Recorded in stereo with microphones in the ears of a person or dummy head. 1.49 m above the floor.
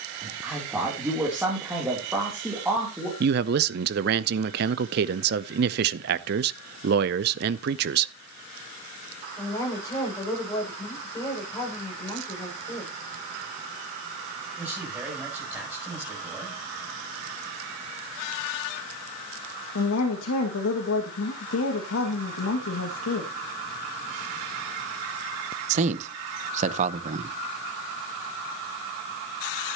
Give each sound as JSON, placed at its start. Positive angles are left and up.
{"t": 0.2, "sound": "a man speaking", "side_deg": -5, "distance_m": 3.0}
{"t": 3.2, "sound": "a man speaking", "side_deg": -55, "distance_m": 0.5}
{"t": 9.4, "sound": "a woman speaking", "side_deg": 20, "distance_m": 6.5}
{"t": 14.6, "sound": "a man speaking", "side_deg": -5, "distance_m": 8.0}
{"t": 19.8, "sound": "a woman speaking", "side_deg": 85, "distance_m": 1.9}
{"t": 25.7, "sound": "a man speaking", "side_deg": -45, "distance_m": 0.9}